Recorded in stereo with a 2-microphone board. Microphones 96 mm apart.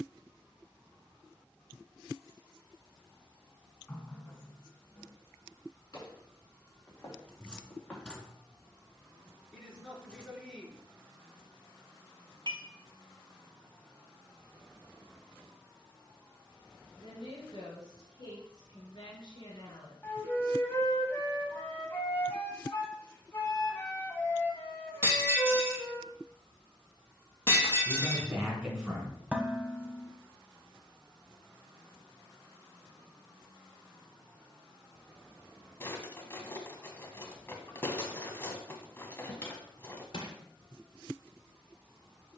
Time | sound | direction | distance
3.9 | a running tap | 20° left (ahead or behind) | 1.2 m
5.9 | footsteps | 45° left (ahead or behind) | 4 m
7.3 | a cupboard door | 10° left (ahead or behind) | 2 m
9.5 | a man speaking | 10° left (ahead or behind) | 3 m
12.5 | dishes clattering | 55° right (ahead or behind) | 1.2 m
17.0 | a woman speaking | 45° left (ahead or behind) | 2.5 m
20.0 | a flute | 25° left (ahead or behind) | 1.4 m
25.0 | breaking glass | 25° left (ahead or behind) | 2.5 m
27.9 | a man speaking | 5° right (ahead or behind) | 3 m
29.3 | dishes clattering | 15° right (ahead or behind) | 0.8 m
35.8 | a drawer | 25° left (ahead or behind) | 1.1 m
40.1 | crushing | 60° left (ahead or behind) | 1.6 m